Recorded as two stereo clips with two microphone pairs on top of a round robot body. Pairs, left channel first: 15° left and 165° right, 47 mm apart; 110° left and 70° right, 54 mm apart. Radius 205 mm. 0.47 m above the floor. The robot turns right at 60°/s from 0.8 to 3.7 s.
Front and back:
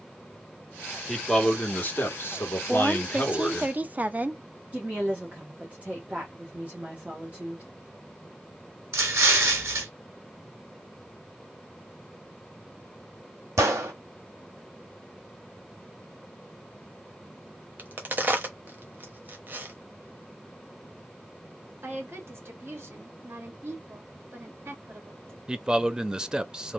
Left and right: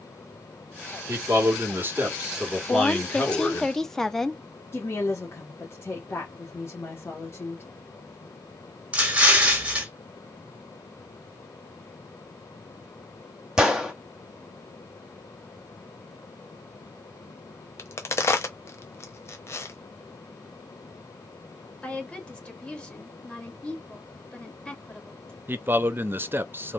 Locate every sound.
1.1 s a man speaking: 70° right, 1.7 m; by 3.7 s 85° left, 1.7 m
2.7 s a woman speaking: 110° left, 0.8 m; by 4.4 s 170° left, 0.8 m
4.7 s a woman speaking: 135° left, 1.7 m
8.9 s an explosion: 140° right, 1.2 m
13.6 s a gunshot: 150° right, 0.9 m
17.8 s a crack: 145° left, 0.9 m
21.8 s a woman speaking: 170° left, 2 m
25.5 s a man speaking: 90° right, 0.8 m